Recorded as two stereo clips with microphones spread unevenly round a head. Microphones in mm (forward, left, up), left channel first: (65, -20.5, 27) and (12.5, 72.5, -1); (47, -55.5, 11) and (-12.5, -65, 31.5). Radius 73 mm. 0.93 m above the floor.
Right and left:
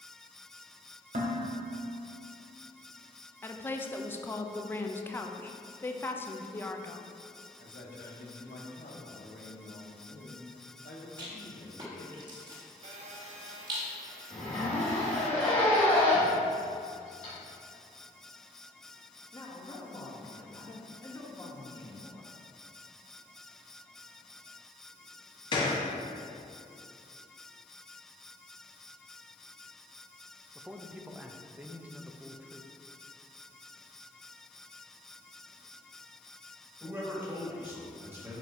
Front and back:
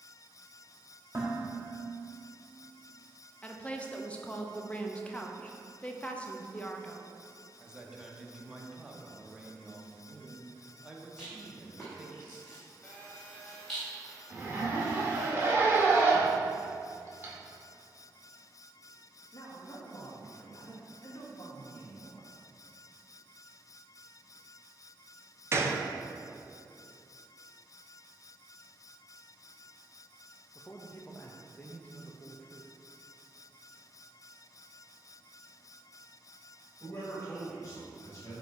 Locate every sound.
1.1 s dishes clattering: 120° left, 1.2 m
3.4 s a woman speaking: 20° left, 0.6 m
7.6 s a man speaking: 90° right, 1.3 m
11.2 s a rattle: 85° left, 2.5 m
12.8 s a phone buzzing: 105° left, 0.7 m
14.3 s a zipper: 120° right, 1.8 m
19.3 s a man speaking: straight ahead, 1.4 m
25.5 s a gunshot: 115° right, 0.9 m
30.6 s a man speaking: 55° left, 0.6 m
36.8 s a man speaking: 60° left, 1.9 m